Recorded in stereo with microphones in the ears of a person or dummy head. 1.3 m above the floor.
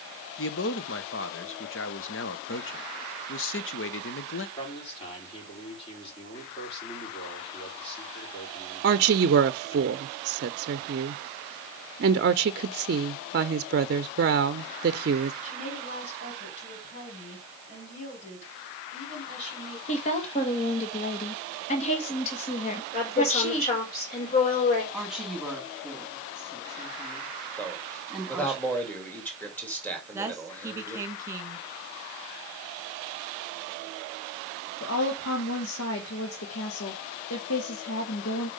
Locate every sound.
0.4 s a man speaking: 65° left (ahead or behind), 1.0 m
4.6 s a man speaking: 35° left (ahead or behind), 4 m
8.8 s a woman speaking: 50° right (ahead or behind), 0.6 m
15.4 s a woman speaking: 55° left (ahead or behind), 4.5 m
19.9 s a woman speaking: 40° left (ahead or behind), 1.8 m
22.9 s a woman speaking: 45° left (ahead or behind), 4.5 m
24.9 s a woman speaking: 5° right (ahead or behind), 3 m
27.6 s a man speaking: 10° left (ahead or behind), 2.5 m
30.1 s a woman speaking: 15° right (ahead or behind), 1.9 m
34.8 s a woman speaking: 75° left (ahead or behind), 1.6 m